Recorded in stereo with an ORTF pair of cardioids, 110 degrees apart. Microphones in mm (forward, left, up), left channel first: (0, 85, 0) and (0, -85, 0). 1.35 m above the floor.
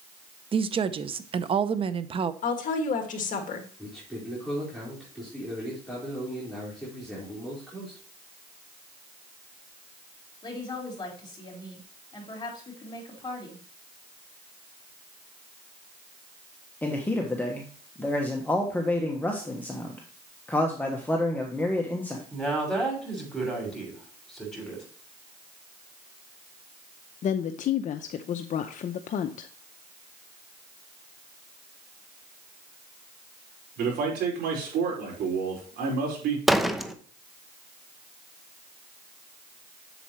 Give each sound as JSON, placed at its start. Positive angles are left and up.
{"t": 0.5, "sound": "a woman speaking", "azimuth_deg": -30, "distance_m": 0.8}
{"t": 2.4, "sound": "a woman speaking", "azimuth_deg": 50, "distance_m": 2.5}
{"t": 3.8, "sound": "a man speaking", "azimuth_deg": 0, "distance_m": 4.5}
{"t": 10.4, "sound": "a woman speaking", "azimuth_deg": 25, "distance_m": 4.5}
{"t": 16.8, "sound": "a man speaking", "azimuth_deg": 10, "distance_m": 1.4}
{"t": 22.3, "sound": "a woman speaking", "azimuth_deg": 5, "distance_m": 7.0}
{"t": 27.2, "sound": "a woman speaking", "azimuth_deg": 50, "distance_m": 0.7}
{"t": 33.8, "sound": "a man speaking", "azimuth_deg": -70, "distance_m": 5.0}
{"t": 36.5, "sound": "a door slam", "azimuth_deg": 0, "distance_m": 0.8}